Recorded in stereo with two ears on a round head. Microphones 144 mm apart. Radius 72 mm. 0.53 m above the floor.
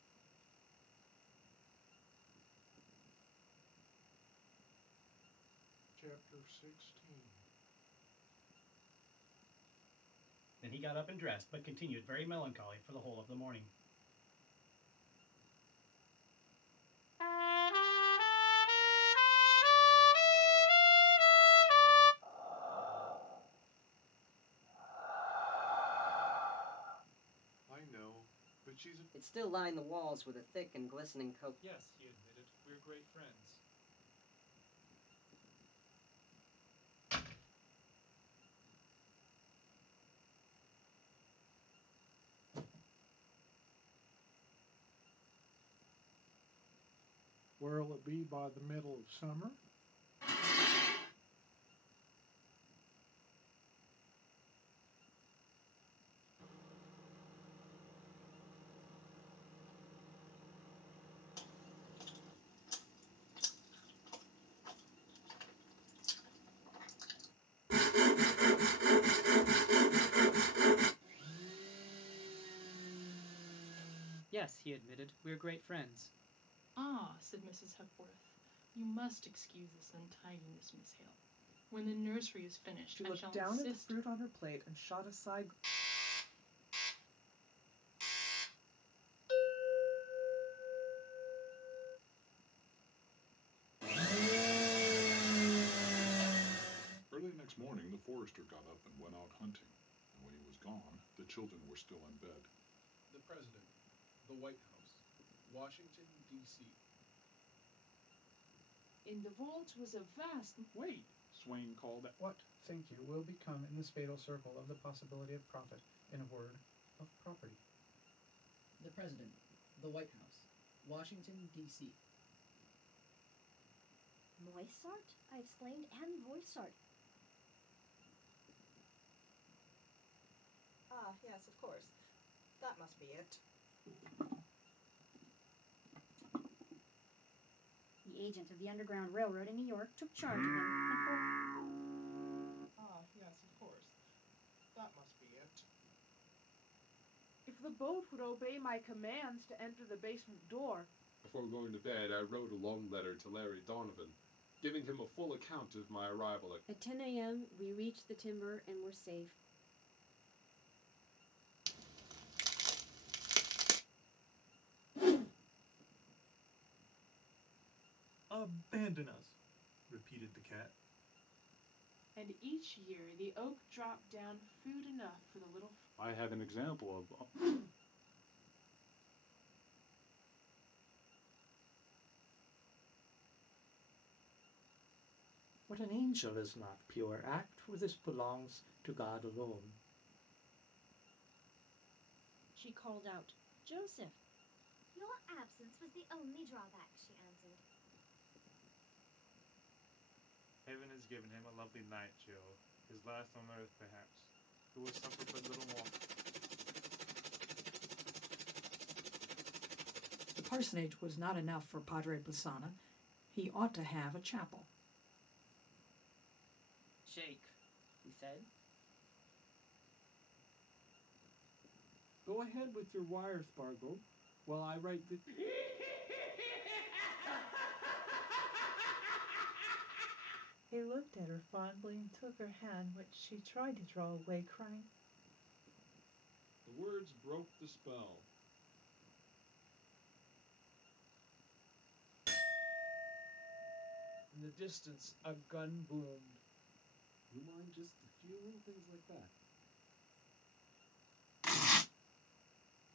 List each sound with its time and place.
6.0 s a man speaking: 35° left (ahead or behind), 2 m
10.6 s a man speaking: 15° left (ahead or behind), 2.5 m
17.2 s a trumpet: 30° left (ahead or behind), 0.5 m
22.2 s breathing: 20° left (ahead or behind), 1.9 m
27.7 s a man speaking: 10° left (ahead or behind), 1.2 m
29.1 s a man speaking: 10° right (ahead or behind), 1.3 m
31.6 s a man speaking: 40° left (ahead or behind), 1.7 m
37.1 s a door slam: 10° left (ahead or behind), 2 m
42.5 s a whoosh: 25° right (ahead or behind), 0.6 m
47.6 s a man speaking: 10° right (ahead or behind), 0.6 m
50.2 s dishes clattering: 20° left (ahead or behind), 2 m
56.4 s a microwave: 10° right (ahead or behind), 0.8 m
61.4 s chewing: 25° left (ahead or behind), 1.7 m
67.7 s sawing: 85° right, 1.2 m
71.0 s a blender: 35° right (ahead or behind), 0.6 m
74.3 s a man speaking: 5° left (ahead or behind), 0.7 m
76.8 s a woman speaking: 5° right (ahead or behind), 1.1 m
83.0 s a woman speaking: 20° right (ahead or behind), 0.8 m
85.6 s a doorbell: 5° left (ahead or behind), 3 m
89.3 s a bell: 50° left (ahead or behind), 2.0 m
93.8 s a blender: 10° left (ahead or behind), 2.5 m
97.1 s a man speaking: centre (ahead or behind), 1.3 m
103.1 s a man speaking: 5° left (ahead or behind), 2.5 m
109.0 s a woman speaking: 35° left (ahead or behind), 1.2 m
110.7 s a man speaking: 25° left (ahead or behind), 0.7 m
112.2 s a man speaking: 25° left (ahead or behind), 2 m
118.8 s a man speaking: 45° left (ahead or behind), 2.5 m
124.4 s a woman speaking: 10° right (ahead or behind), 1.1 m
130.9 s a woman speaking: 25° left (ahead or behind), 2 m
133.9 s footsteps: 35° right (ahead or behind), 1.2 m; by 136.8 s 5° right (ahead or behind), 0.8 m
138.1 s a woman speaking: 15° left (ahead or behind), 0.9 m
140.2 s singing: 15° left (ahead or behind), 2.5 m
142.8 s a woman speaking: 40° right (ahead or behind), 1.5 m
147.5 s a woman speaking: 15° left (ahead or behind), 0.7 m
151.2 s a man speaking: 25° left (ahead or behind), 1.3 m
156.7 s a woman speaking: centre (ahead or behind), 0.7 m
161.7 s a crack: 25° right (ahead or behind), 0.5 m
164.9 s a whoosh: 35° left (ahead or behind), 2.0 m
168.3 s a man speaking: 5° right (ahead or behind), 2.0 m
172.2 s a woman speaking: centre (ahead or behind), 1.3 m
176.0 s a man speaking: 25° left (ahead or behind), 0.6 m
177.3 s a whoosh: 15° left (ahead or behind), 2 m
185.7 s a man speaking: 20° left (ahead or behind), 0.7 m
192.6 s a woman speaking: 30° right (ahead or behind), 0.8 m
194.9 s a woman speaking: 10° left (ahead or behind), 1.4 m
200.7 s a man speaking: 5° left (ahead or behind), 0.9 m
204.8 s typing on a keyboard: 40° right (ahead or behind), 0.6 m
210.4 s a man speaking: centre (ahead or behind), 0.8 m
217.1 s a woman speaking: 10° left (ahead or behind), 1.1 m
222.3 s a man speaking: 20° right (ahead or behind), 1.1 m
225.3 s laughter: 20° left (ahead or behind), 0.7 m
230.7 s a woman speaking: 40° right (ahead or behind), 1.3 m
236.7 s a man speaking: 35° right (ahead or behind), 1.3 m
242.3 s a clink: 60° right (ahead or behind), 1.4 m
244.3 s a woman speaking: centre (ahead or behind), 1.8 m
247.3 s a man speaking: 35° right (ahead or behind), 1.4 m
251.4 s tearing paper: 10° left (ahead or behind), 2.5 m